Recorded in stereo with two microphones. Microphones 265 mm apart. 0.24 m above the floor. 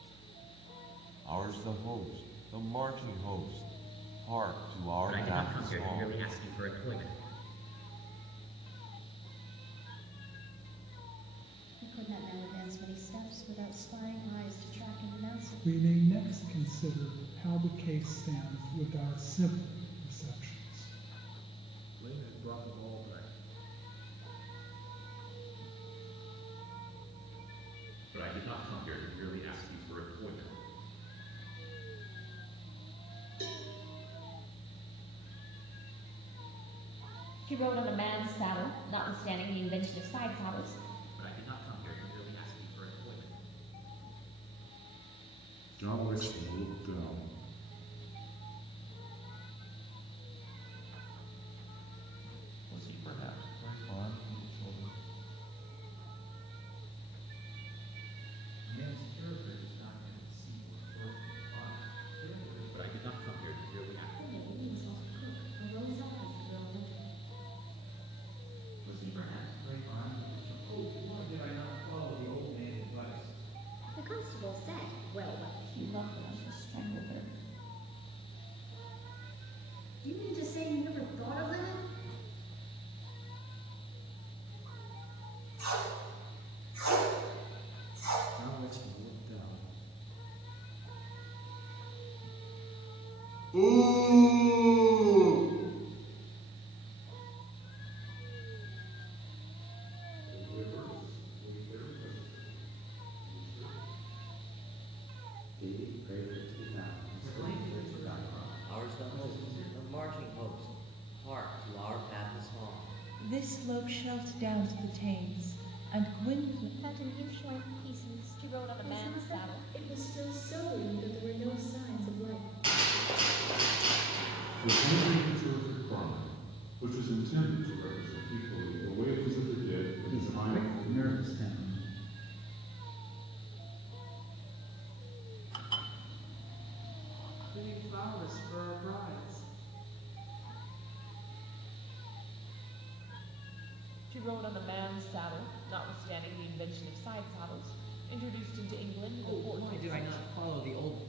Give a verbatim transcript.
Ours the host, the marching host. Hark to our When I get up from daft here, you're song. merely asking for employment. 'He could not now advance many steps without spying eyes to track and denounce it. We may next consider how the case stands with our simple perceptions. Lynn has brought them all back. But I did not come here to merely ask you for employment. He rode on a man's saddle, notwithstanding the invention of side saddles. But I did not come here to merely ask you for employment. John Lexman looked down. Was he perhaps very fond of little children? A man's character does not have to see or birth from the body. But I did not come here to merely ask you. He was also cook, and rose up as the girl went. Was he perhaps very fond of little children? Oh, why did I not follow the old man's advice? The constable said, well, he loved her and strangled her. Do you mean to say you never thought of that? John Lexman looked down. Ooh! David prayed for two mountains. Proclaim for God. Ours the host, the marching host. Hark to our path song. This slope shelved down to the Thames, and Gwynplaine. But in inshore pieces, he rode on a man's saddle. It was still so windy that there were no signs of life. The painting picture of the crime, which was intended to represent equally the wages of the dead and the time of the nervous temperament. Pretty flowers for our brides. She rode on a man's saddle, notwithstanding the invention of side saddles, introduced into England in the fourteenth century. Why did I not follow the old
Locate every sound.
1.2 s a man speaking: 15° right (ahead or behind), 1.1 m
5.1 s a man speaking: 50° left (ahead or behind), 2.5 m
11.8 s a woman speaking: 30° right (ahead or behind), 1.6 m
15.6 s a man speaking: 5° right (ahead or behind), 3 m
22.0 s a man speaking: 40° right (ahead or behind), 2 m
28.1 s a man speaking: 60° right (ahead or behind), 4 m
33.4 s a cowbell: 55° right (ahead or behind), 4.5 m
37.5 s a woman speaking: 25° left (ahead or behind), 1.3 m
41.2 s a man speaking: 50° right (ahead or behind), 3 m
45.8 s a man speaking: 65° left (ahead or behind), 2.5 m
52.7 s a man speaking: 20° left (ahead or behind), 1.6 m
58.7 s a man speaking: 40° right (ahead or behind), 9 m
62.7 s a man speaking: 15° right (ahead or behind), 3 m
64.2 s a woman speaking: 50° right (ahead or behind), 4.5 m
68.8 s a man speaking: 65° right (ahead or behind), 8 m
70.7 s a man speaking: 65° right (ahead or behind), 8 m
74.0 s a woman speaking: 5° right (ahead or behind), 4 m
75.6 s a woman speaking: 20° right (ahead or behind), 1.7 m
80.0 s a woman speaking: 60° left (ahead or behind), 4 m
85.6 s tape being pulled: 80° right, 4 m
88.4 s a man speaking: 50° right (ahead or behind), 2.5 m
93.5 s a shout: centre (ahead or behind), 3 m
100.3 s a man speaking: 30° right (ahead or behind), 8.5 m
105.6 s a man speaking: 35° right (ahead or behind), 6.5 m
107.2 s a man speaking: 85° right, 8 m
108.7 s a man speaking: centre (ahead or behind), 4 m
113.2 s a woman speaking: 30° right (ahead or behind), 1.1 m
116.8 s a woman speaking: 20° right (ahead or behind), 1.2 m
118.4 s a woman speaking: 20° left (ahead or behind), 1.3 m
119.7 s a woman speaking: 5° left (ahead or behind), 4.5 m
122.6 s a gunshot: 20° right (ahead or behind), 3.5 m
124.6 s a man speaking: 30° right (ahead or behind), 8 m
130.1 s a man speaking: centre (ahead or behind), 3 m
135.5 s dishes clattering: 20° left (ahead or behind), 1.3 m
137.5 s a woman speaking: 45° right (ahead or behind), 3 m
144.1 s a woman speaking: 20° right (ahead or behind), 1.0 m
149.2 s a man speaking: 40° right (ahead or behind), 1.7 m